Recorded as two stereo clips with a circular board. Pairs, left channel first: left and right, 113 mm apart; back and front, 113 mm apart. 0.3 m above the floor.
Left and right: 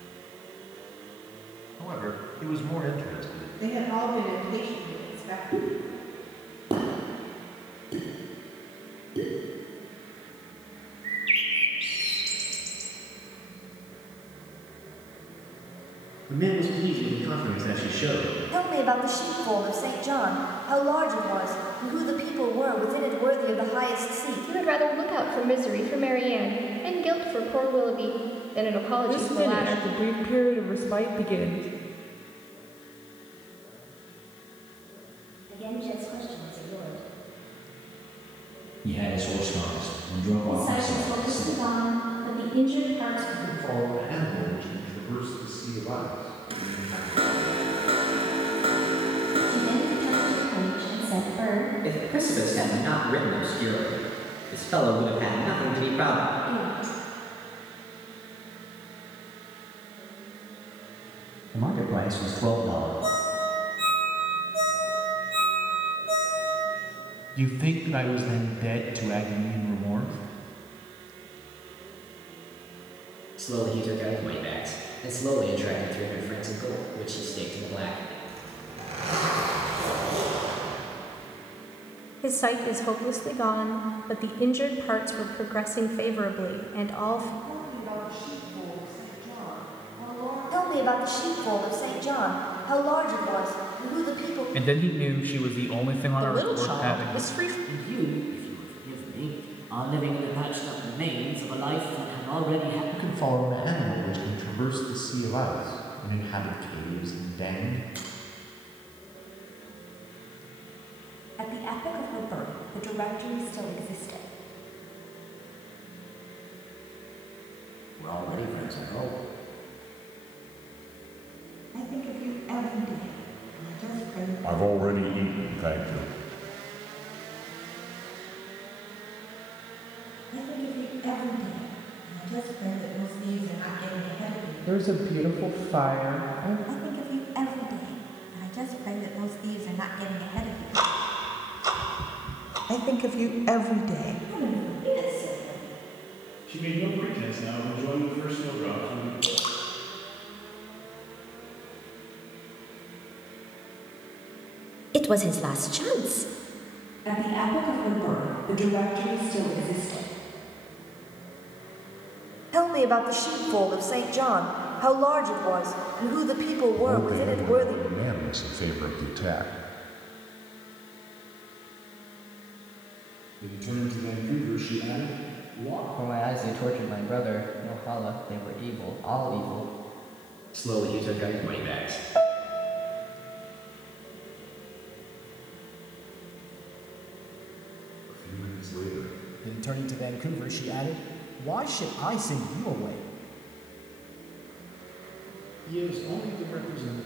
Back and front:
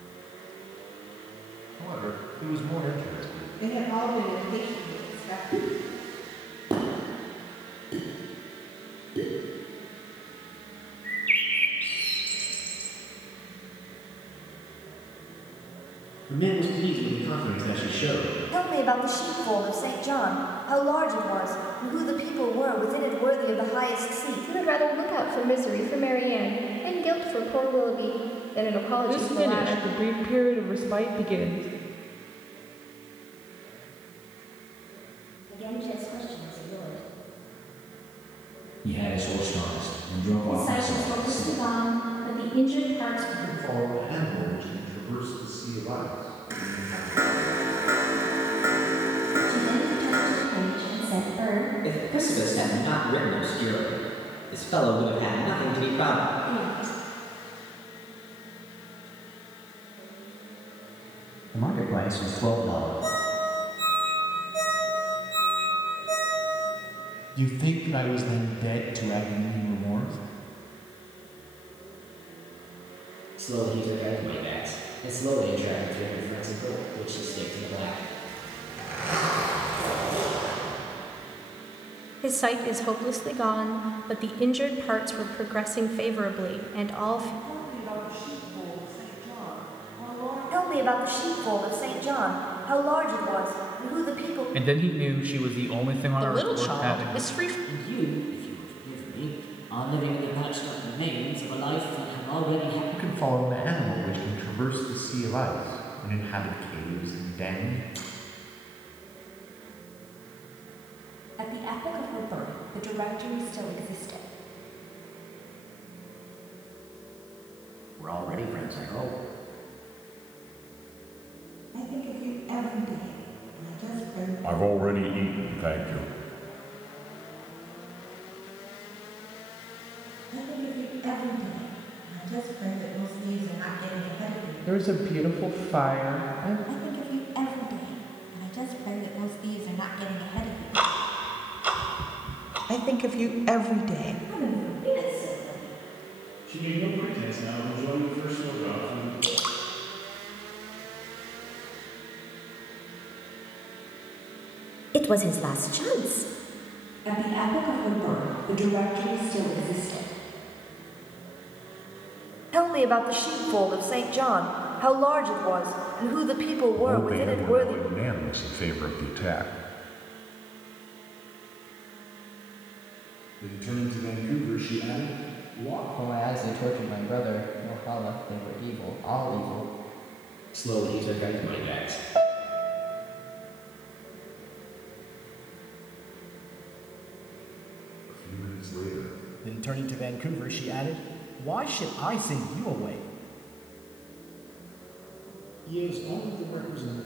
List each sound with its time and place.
1.8 s a man speaking: 5° left, 2.5 m
3.6 s a woman speaking: 145° right, 5 m
5.5 s a pop: 45° right, 5.5 m
11.0 s a bird: 105° right, 1.2 m
16.3 s a man speaking: 150° right, 4.5 m
18.5 s a woman speaking: 135° right, 1.9 m
24.5 s a woman speaking: 155° right, 1.6 m
29.1 s a woman speaking: 60° left, 0.9 m
35.5 s a woman speaking: 165° left, 3.5 m
38.8 s a man speaking: 150° left, 4.5 m
40.5 s a woman speaking: 130° right, 2.5 m
43.3 s a man speaking: 15° left, 7 m
46.5 s a chime: 65° right, 1.0 m
49.5 s a woman speaking: 25° right, 2 m
51.8 s a man speaking: 165° right, 5.5 m
56.5 s a woman speaking: 120° right, 5.5 m
61.5 s a man speaking: 130° right, 1.9 m
63.0 s a ringtone: 125° right, 6.5 m
67.4 s a man speaking: 165° right, 1.9 m
73.4 s a man speaking: 5° left, 4.5 m
78.3 s a zipper: 70° right, 4.5 m
82.2 s a woman speaking: 90° left, 0.9 m
87.5 s a woman speaking: 60° right, 2.5 m
90.5 s a woman speaking: 65° left, 2 m
94.5 s a man speaking: 50° left, 0.9 m
96.2 s a woman speaking: 95° right, 1.0 m
97.7 s a man speaking: 160° right, 3 m
102.9 s a man speaking: 110° left, 2 m
107.9 s a finger snap: 165° right, 5 m
111.4 s a woman speaking: 35° left, 2 m
118.0 s a man speaking: 75° left, 2.5 m
121.7 s a woman speaking: 10° right, 3 m
124.4 s a man speaking: 60° right, 1.7 m
130.3 s a woman speaking: 50° left, 4.5 m
134.7 s a woman speaking: 80° right, 1.2 m
136.7 s a woman speaking: 150° right, 2 m
140.4 s ticking: 65° right, 1.3 m
142.7 s a woman speaking: 105° left, 1.1 m
144.3 s a woman speaking: 75° right, 5 m
146.5 s a man speaking: 15° left, 7 m
149.2 s dripping: 70° left, 1.2 m
154.9 s a woman speaking: 170° right, 0.9 m
157.1 s a woman speaking: 35° left, 5.5 m
162.5 s a woman speaking: 60° right, 1.0 m
166.8 s a man speaking: 115° right, 1.2 m
173.4 s a man speaking: 105° right, 5.5 m
175.9 s a man speaking: 160° left, 1.2 m
180.5 s a man speaking: 170° left, 3.5 m
182.2 s a piano: 25° left, 0.9 m
188.1 s a man speaking: 140° left, 3.5 m
189.4 s a man speaking: 115° left, 1.1 m
195.7 s a man speaking: 170° left, 3 m